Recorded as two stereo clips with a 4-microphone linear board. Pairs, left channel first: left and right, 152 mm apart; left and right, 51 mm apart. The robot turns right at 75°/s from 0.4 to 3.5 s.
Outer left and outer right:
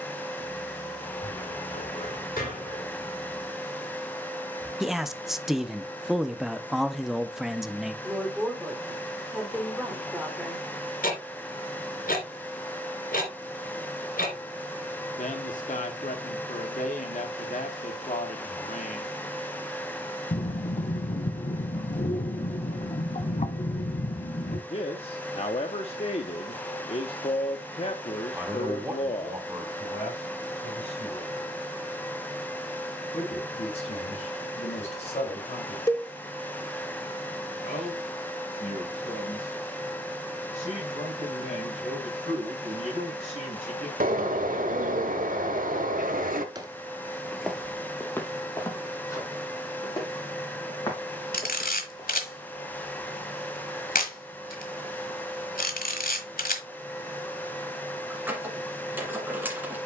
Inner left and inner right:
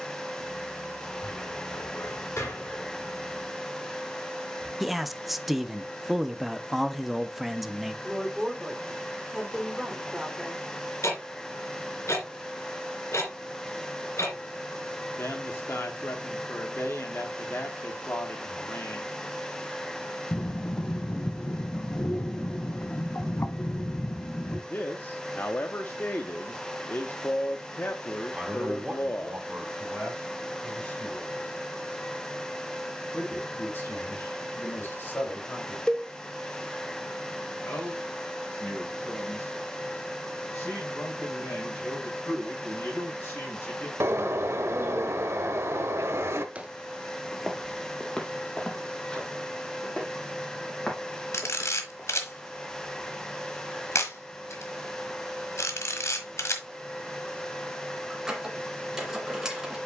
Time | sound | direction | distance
1.2 | a cupboard door | 10° left (ahead or behind) | 3 m
4.8 | a man speaking | centre (ahead or behind) | 0.5 m
8.0 | a woman speaking | 5° right (ahead or behind) | 2.5 m
11.0 | ticking | 70° left (ahead or behind) | 2.5 m
15.2 | a man speaking | 60° left (ahead or behind) | 1.7 m
20.3 | breathing | 50° left (ahead or behind) | 0.7 m
24.7 | a man speaking | 40° left (ahead or behind) | 0.7 m
28.3 | a man speaking | 15° right (ahead or behind) | 1.9 m
29.8 | a man speaking | 40° left (ahead or behind) | 5 m
33.1 | a man speaking | 45° left (ahead or behind) | 2.5 m
35.9 | a cowbell | 20° left (ahead or behind) | 1.4 m
37.6 | a man speaking | 40° left (ahead or behind) | 4 m
44.0 | a bird | 65° right (ahead or behind) | 0.9 m
46.5 | footsteps | 30° right (ahead or behind) | 0.7 m
51.3 | a camera shutter | 75° left (ahead or behind) | 1.3 m
58.1 | a squeak | 10° right (ahead or behind) | 2.0 m